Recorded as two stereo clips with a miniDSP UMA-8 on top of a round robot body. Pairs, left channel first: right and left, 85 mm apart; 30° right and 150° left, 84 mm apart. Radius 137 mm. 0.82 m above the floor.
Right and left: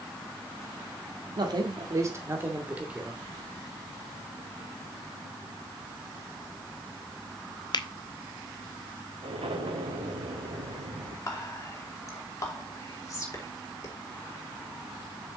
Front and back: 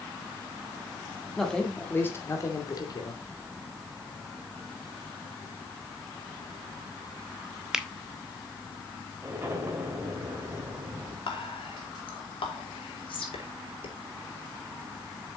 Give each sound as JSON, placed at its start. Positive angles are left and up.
{"t": 1.4, "sound": "a man speaking", "azimuth_deg": 55, "distance_m": 2.5}
{"t": 7.7, "sound": "a finger snap", "azimuth_deg": -130, "distance_m": 0.8}
{"t": 9.2, "sound": "an explosion", "azimuth_deg": 85, "distance_m": 2.5}
{"t": 11.3, "sound": "whispering", "azimuth_deg": -40, "distance_m": 4.5}